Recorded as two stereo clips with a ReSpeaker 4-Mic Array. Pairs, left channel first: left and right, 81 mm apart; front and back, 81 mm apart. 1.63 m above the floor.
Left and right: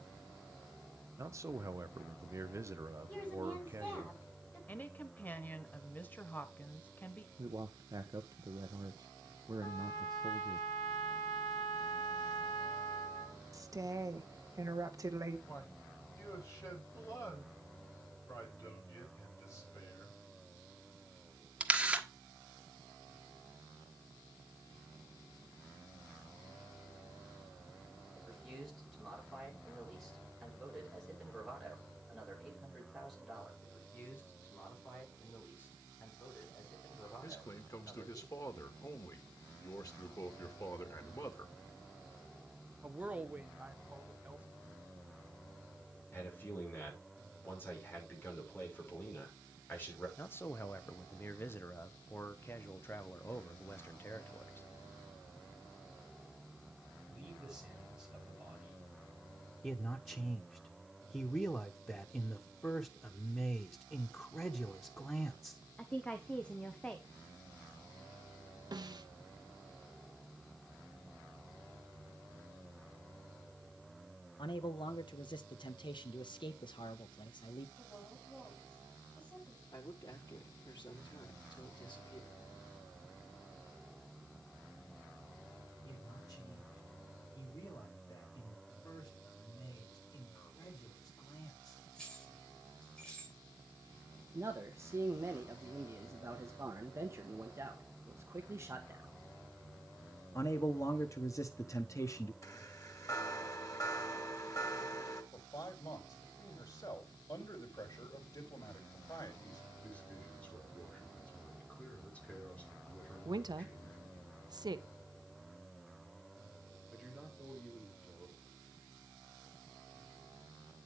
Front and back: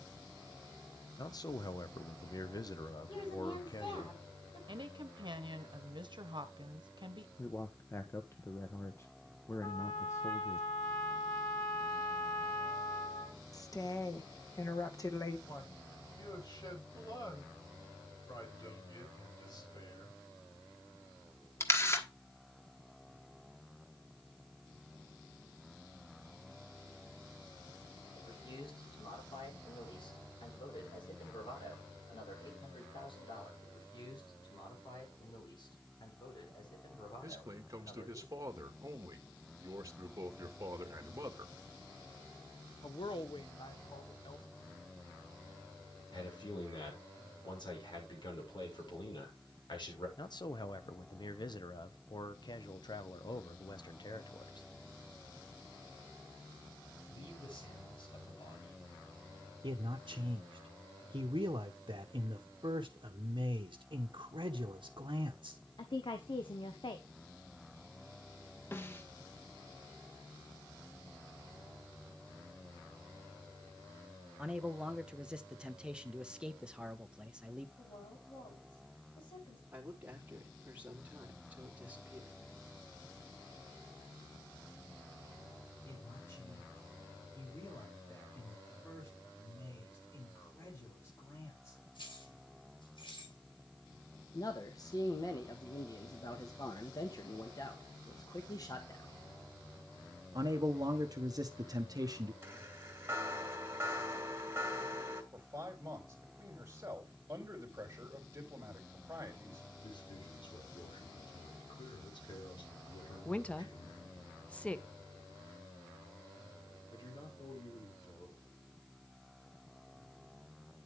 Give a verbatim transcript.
Not so, however, with the mere visitor of, or casual. And a companion of Mister Hopkins can be... We walked back up to the Red Arch, where a knot of soldiers... Stay, interrupted Leithorn. You have shed blood, cried Donia in despair. It refused to modify the release and voted as if in bravado another eight hundred thousand dollars. It refused to modify and release and voted as if in bravado. His claim comes to his father only, yours through both your father and mother. A whirlwind, I called it Elf. I had a feeling that once I had begun to play for Polina, I should... Re Not so, however, with the mere visitor of, or casual traveler over, the Western Territories. Leave the sins of the body. He had not changed. He realized that in the first amazed, incredulous glance. I think I see it in your face. Unable longer to resist the temptation to escape this horrible place, I leave the world rose. For sympathy. I looked after it for some time till it disappeared. He had not changed. He realized that in the first amazed, incredulous glance. Another, seeing many of the Indians about his barn, ventured and went out, but was quickly shot down. Unable longer to resist the temptation to... For five months, the Queen herself, under the pressure of diplomatic proprieties... This vision swept Washington's mind clear of its chaos of glitter, Winter. And envy. Sick. I do not know you, though.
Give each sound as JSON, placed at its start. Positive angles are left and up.
{"t": 1.2, "sound": "a man speaking", "azimuth_deg": -35, "distance_m": 0.9}
{"t": 3.1, "sound": "a woman speaking", "azimuth_deg": 20, "distance_m": 7.0}
{"t": 4.7, "sound": "a woman speaking", "azimuth_deg": 160, "distance_m": 1.3}
{"t": 7.4, "sound": "a man speaking", "azimuth_deg": -55, "distance_m": 1.0}
{"t": 9.6, "sound": "a trumpet", "azimuth_deg": 55, "distance_m": 3.5}
{"t": 13.5, "sound": "a woman speaking", "azimuth_deg": -45, "distance_m": 1.7}
{"t": 15.5, "sound": "a man speaking", "azimuth_deg": 35, "distance_m": 7.0}
{"t": 21.6, "sound": "a camera shutter", "azimuth_deg": -25, "distance_m": 1.3}
{"t": 28.1, "sound": "a man speaking", "azimuth_deg": 5, "distance_m": 8.0}
{"t": 33.6, "sound": "a man speaking", "azimuth_deg": 30, "distance_m": 6.5}
{"t": 37.2, "sound": "a man speaking", "azimuth_deg": 130, "distance_m": 1.8}
{"t": 42.8, "sound": "a woman speaking", "azimuth_deg": -15, "distance_m": 1.2}
{"t": 46.1, "sound": "a man speaking", "azimuth_deg": 25, "distance_m": 6.0}
{"t": 50.2, "sound": "a man speaking", "azimuth_deg": 30, "distance_m": 1.0}
{"t": 57.1, "sound": "a man speaking", "azimuth_deg": -10, "distance_m": 7.5}
{"t": 59.6, "sound": "a man speaking", "azimuth_deg": 155, "distance_m": 1.1}
{"t": 65.8, "sound": "a woman speaking", "azimuth_deg": 15, "distance_m": 1.2}
{"t": 68.7, "sound": "a snare drum", "azimuth_deg": -60, "distance_m": 1.1}
{"t": 74.4, "sound": "a man speaking", "azimuth_deg": 105, "distance_m": 1.3}
{"t": 77.8, "sound": "a woman speaking", "azimuth_deg": 15, "distance_m": 7.5}
{"t": 79.7, "sound": "a man speaking", "azimuth_deg": 110, "distance_m": 3.0}
{"t": 85.8, "sound": "a man speaking", "azimuth_deg": 50, "distance_m": 6.0}
{"t": 92.0, "sound": "keys jangling", "azimuth_deg": 10, "distance_m": 4.5}
{"t": 94.3, "sound": "a man speaking", "azimuth_deg": -35, "distance_m": 1.3}
{"t": 100.3, "sound": "a man speaking", "azimuth_deg": 140, "distance_m": 1.0}
{"t": 102.4, "sound": "a chime", "azimuth_deg": 125, "distance_m": 2.5}
{"t": 105.3, "sound": "a man speaking", "azimuth_deg": 120, "distance_m": 3.5}
{"t": 109.8, "sound": "a man speaking", "azimuth_deg": 15, "distance_m": 6.0}
{"t": 113.2, "sound": "a woman speaking", "azimuth_deg": -70, "distance_m": 0.9}
{"t": 116.9, "sound": "a man speaking", "azimuth_deg": 0, "distance_m": 4.5}